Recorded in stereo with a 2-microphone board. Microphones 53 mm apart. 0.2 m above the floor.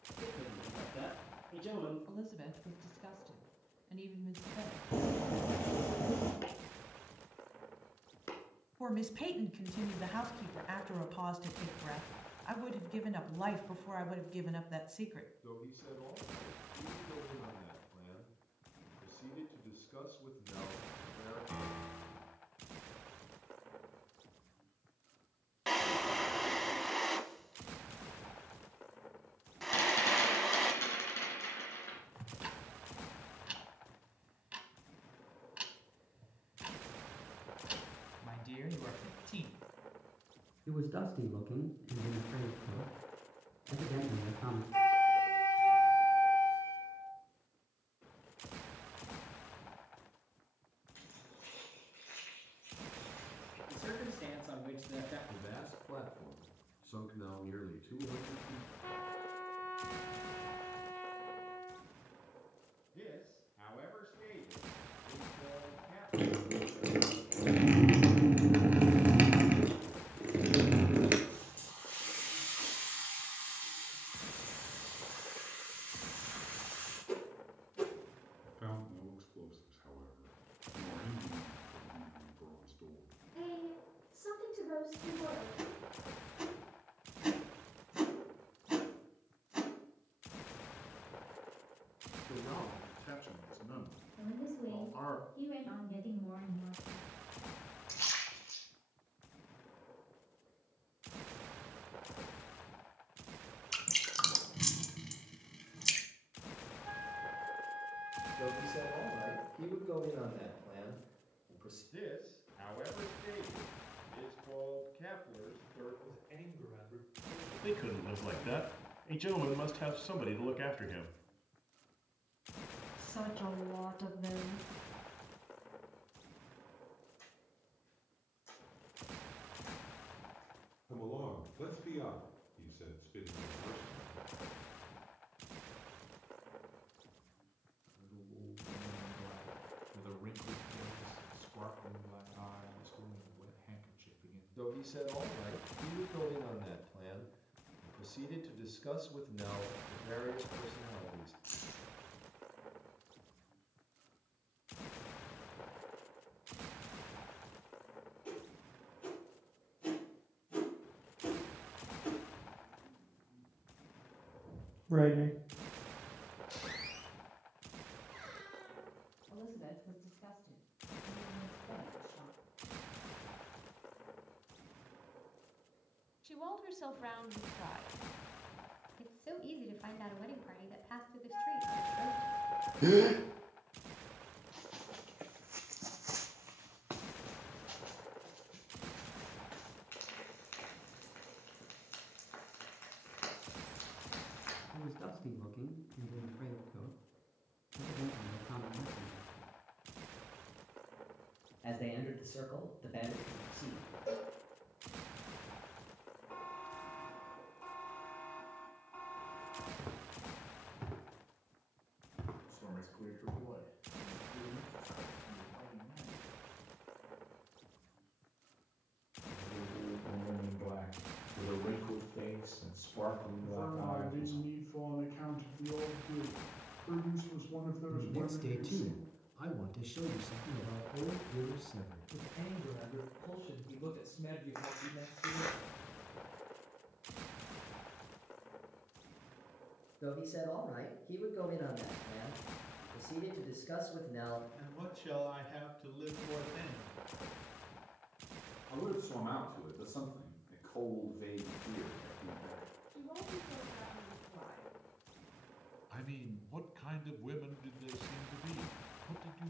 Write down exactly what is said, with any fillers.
Hey, gentlemen. Elizabeth was disgusted, and even Miss Payton. For Miss Payton, continued the housekeeper after a pause to take breath, I would have given up life before I would have given up that secret. So he said all this. He would go in on that plan. He proceeded to discuss with Nell where... Dear, you are fifteen. He was dusty looking and in a frayed coat. Evidently a comic. The circumstance on which the theft... The vast platform, sunk now nearly two hundred feet. This, however stated, is called capture. Found no explosives, however, nor any means of breaking in the bronze door. A something to roast and boil. The route of attaching is known. So in this way, our... he went on getting more and more fit. So he said all right, he would go in on that plan and proceed. This, however stated, is called Kepler's third... With anger and repulsion. They couldn't live like that. A gentleman must have somebody to look after him. Such a lot of them. Come along, let's be up, he said, spitting at a marshmallow. A little old woman in black, with a wrinkled face and sparkling black eyes, was holding a wet handkerchief against... So he said all right, he would go in on that plan, and proceeded to discuss with Nell the various personalities. Writing. Elizabeth was disgusted, and even Miss Bennet was shocked. She walled herself round with pride. It's so easy to find out a wedding party that passed through the street on a trophy. He was dusty looking and in a frayed coat, evidently a comic messenger. As they entered the circle, the bandit could proceed. The storm has cleared her blood. She is feeling exercised under the fighting mandate. A little old woman in black, with a wrinkled face and sparkling black eyes. I didn't needful on account of the old Duke. Prudence was one of those women. Next day, too, I want to show you something about old River Severed. With anger and repulsion, he looked at Smerdyakov's as he next to him. So he said all right, he would go in on that plan, and proceeded to discuss with Nell. And what shall I have to live for then? I would have swum out to it, but something, a cold, vague fear kept me back. She walled herself round with pride. I mean, what kind of women did they seem to be? What did you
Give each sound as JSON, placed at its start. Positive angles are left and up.
{"t": 0.2, "sound": "a man speaking", "side_deg": 15, "distance_m": 4.0}
{"t": 2.1, "sound": "a woman speaking", "side_deg": -10, "distance_m": 1.1}
{"t": 4.9, "sound": "boiling", "side_deg": 45, "distance_m": 3.5}
{"t": 6.4, "sound": "chopping", "side_deg": 60, "distance_m": 1.8}
{"t": 8.8, "sound": "a woman speaking", "side_deg": -10, "distance_m": 1.0}
{"t": 15.4, "sound": "a man speaking", "side_deg": 40, "distance_m": 2.0}
{"t": 21.5, "sound": "a piano", "side_deg": -20, "distance_m": 0.8}
{"t": 25.7, "sound": "a drawer", "side_deg": 5, "distance_m": 0.5}
{"t": 29.7, "sound": "a rattle", "side_deg": 60, "distance_m": 2.5}
{"t": 32.1, "sound": "ticking", "side_deg": -25, "distance_m": 0.9}
{"t": 38.2, "sound": "a man speaking", "side_deg": 25, "distance_m": 1.2}
{"t": 40.7, "sound": "a man speaking", "side_deg": -50, "distance_m": 2.5}
{"t": 44.7, "sound": "a flute", "side_deg": 65, "distance_m": 1.2}
{"t": 51.0, "sound": "keys jangling", "side_deg": 45, "distance_m": 5.5}
{"t": 53.7, "sound": "a man speaking", "side_deg": -30, "distance_m": 3.0}
{"t": 55.3, "sound": "a man speaking", "side_deg": 45, "distance_m": 1.9}
{"t": 58.8, "sound": "a trumpet", "side_deg": 45, "distance_m": 1.5}
{"t": 62.9, "sound": "a man speaking", "side_deg": 25, "distance_m": 1.3}
{"t": 66.1, "sound": "dripping", "side_deg": -35, "distance_m": 1.0}
{"t": 71.3, "sound": "a running tap", "side_deg": 35, "distance_m": 5.5}
{"t": 77.1, "sound": "a whoosh", "side_deg": 20, "distance_m": 5.0}
{"t": 78.4, "sound": "a man speaking", "side_deg": -15, "distance_m": 3.0}
{"t": 83.3, "sound": "a woman speaking", "side_deg": 15, "distance_m": 4.0}
{"t": 85.6, "sound": "a whoosh", "side_deg": -15, "distance_m": 1.3}
{"t": 92.3, "sound": "a man speaking", "side_deg": 50, "distance_m": 1.8}
{"t": 94.2, "sound": "a woman speaking", "side_deg": 50, "distance_m": 4.5}
{"t": 97.9, "sound": "a splash", "side_deg": 65, "distance_m": 4.0}
{"t": 103.7, "sound": "dripping", "side_deg": 10, "distance_m": 1.0}
{"t": 106.8, "sound": "a flute", "side_deg": -30, "distance_m": 1.9}
{"t": 108.4, "sound": "a man speaking", "side_deg": -15, "distance_m": 5.0}
{"t": 111.9, "sound": "a man speaking", "side_deg": 20, "distance_m": 1.1}
{"t": 116.0, "sound": "a man speaking", "side_deg": -5, "distance_m": 5.0}
{"t": 117.6, "sound": "a man speaking", "side_deg": 20, "distance_m": 1.1}
{"t": 123.0, "sound": "a woman speaking", "side_deg": 25, "distance_m": 1.5}
{"t": 127.2, "sound": "breathing", "side_deg": 55, "distance_m": 4.0}
{"t": 130.9, "sound": "a man speaking", "side_deg": 40, "distance_m": 3.5}
{"t": 137.9, "sound": "a man speaking", "side_deg": -45, "distance_m": 1.9}
{"t": 144.6, "sound": "a man speaking", "side_deg": 5, "distance_m": 1.1}
{"t": 151.4, "sound": "keys jangling", "side_deg": 45, "distance_m": 1.7}
{"t": 158.2, "sound": "a whoosh", "side_deg": 25, "distance_m": 6.0}
{"t": 162.3, "sound": "writing", "side_deg": -20, "distance_m": 2.5}
{"t": 166.5, "sound": "a squeak", "side_deg": 5, "distance_m": 2.0}
{"t": 169.3, "sound": "a woman speaking", "side_deg": 60, "distance_m": 6.0}
{"t": 176.2, "sound": "a woman speaking", "side_deg": 10, "distance_m": 1.0}
{"t": 179.0, "sound": "a woman speaking", "side_deg": 25, "distance_m": 1.1}
{"t": 181.3, "sound": "a flute", "side_deg": 60, "distance_m": 5.0}
{"t": 182.8, "sound": "a gasp", "side_deg": -85, "distance_m": 1.3}
{"t": 184.5, "sound": "running footsteps", "side_deg": -15, "distance_m": 1.5}
{"t": 189.9, "sound": "frying", "side_deg": 50, "distance_m": 2.0}
{"t": 194.7, "sound": "a man speaking", "side_deg": 15, "distance_m": 2.0}
{"t": 201.6, "sound": "a man speaking", "side_deg": 35, "distance_m": 4.0}
{"t": 204.1, "sound": "a cowbell", "side_deg": 85, "distance_m": 5.5}
{"t": 206.3, "sound": "a buzzer", "side_deg": 30, "distance_m": 1.3}
{"t": 209.8, "sound": "footsteps", "side_deg": -45, "distance_m": 2.5}
{"t": 212.5, "sound": "a man speaking", "side_deg": 60, "distance_m": 6.0}
{"t": 219.3, "sound": "a man speaking", "side_deg": 60, "distance_m": 5.5}
{"t": 223.4, "sound": "a man speaking", "side_deg": 65, "distance_m": 6.0}
{"t": 227.9, "sound": "a man speaking", "side_deg": 5, "distance_m": 1.6}
{"t": 232.1, "sound": "a man speaking", "side_deg": 70, "distance_m": 4.0}
{"t": 234.6, "sound": "tearing paper", "side_deg": 70, "distance_m": 1.6}
{"t": 240.0, "sound": "a man speaking", "side_deg": 50, "distance_m": 3.5}
{"t": 244.6, "sound": "a man speaking", "side_deg": -5, "distance_m": 1.6}
{"t": 248.7, "sound": "a man speaking", "side_deg": 75, "distance_m": 6.0}
{"t": 252.9, "sound": "a woman speaking", "side_deg": 50, "distance_m": 4.5}
{"t": 255.9, "sound": "a man speaking", "side_deg": 0, "distance_m": 1.0}